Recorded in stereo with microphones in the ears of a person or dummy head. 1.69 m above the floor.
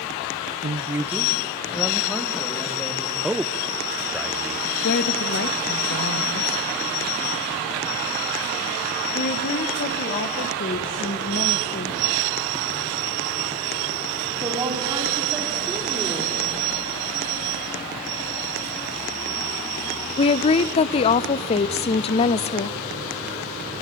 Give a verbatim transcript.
In beauty, around the console and then hope, brightly. Where did the light come from? We agreed that the awful fate seemed menacing. For a long time since I've seen you. We agreed that the awful fate seemed to menace her.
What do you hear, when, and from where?
0.6 s a man speaking: 35° right (ahead or behind), 0.7 m; by 3.1 s 15° left (ahead or behind), 3.5 m
3.2 s a man speaking: 5° right (ahead or behind), 0.5 m
4.8 s a woman speaking: 50° left (ahead or behind), 0.9 m
9.1 s a woman speaking: 40° left (ahead or behind), 1.3 m
14.3 s a woman speaking: 20° right (ahead or behind), 3.5 m
20.2 s a woman speaking: 30° left (ahead or behind), 0.5 m